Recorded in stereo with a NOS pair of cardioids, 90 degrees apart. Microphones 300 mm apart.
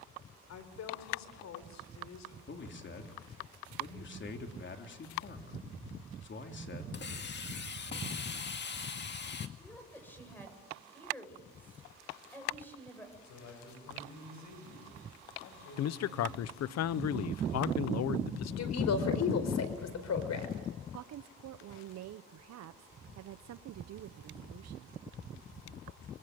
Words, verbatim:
I felt his pulse raise. Willie said, what do you say to Battersea Park? So I said, she meant that she had earrings. At least she never... To Mister Crocker's profound relief, Ogden lowered the pistol. Do evil for evil's sake was the program. Hawkins' court wine may, perhaps, have had something to do with the resolution.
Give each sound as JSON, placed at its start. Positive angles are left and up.
{"t": 0.5, "sound": "a woman speaking", "azimuth_deg": 65, "distance_m": 4.0}
{"t": 2.5, "sound": "a man speaking", "azimuth_deg": 40, "distance_m": 3.5}
{"t": 6.9, "sound": "a hiss", "azimuth_deg": 35, "distance_m": 2.0}
{"t": 9.6, "sound": "a woman speaking", "azimuth_deg": 5, "distance_m": 8.0}
{"t": 13.2, "sound": "a man speaking", "azimuth_deg": 65, "distance_m": 9.5}
{"t": 15.8, "sound": "a man speaking", "azimuth_deg": 60, "distance_m": 0.7}
{"t": 18.6, "sound": "a woman speaking", "azimuth_deg": 60, "distance_m": 4.5}
{"t": 20.9, "sound": "a woman speaking", "azimuth_deg": -60, "distance_m": 0.8}